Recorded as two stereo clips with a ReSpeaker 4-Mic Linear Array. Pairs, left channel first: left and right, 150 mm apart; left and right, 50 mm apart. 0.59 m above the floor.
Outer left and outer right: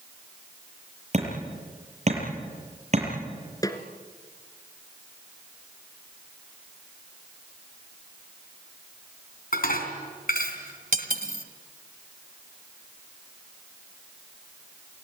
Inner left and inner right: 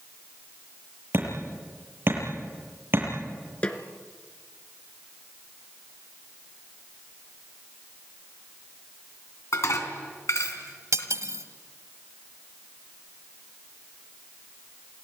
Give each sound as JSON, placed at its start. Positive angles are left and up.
{"t": 1.1, "sound": "hammering", "side_deg": -50, "distance_m": 6.0}
{"t": 3.6, "sound": "a snare drum", "side_deg": 25, "distance_m": 1.8}
{"t": 9.5, "sound": "dishes clattering", "side_deg": 75, "distance_m": 4.0}
{"t": 10.9, "sound": "cutlery clinking", "side_deg": -85, "distance_m": 1.7}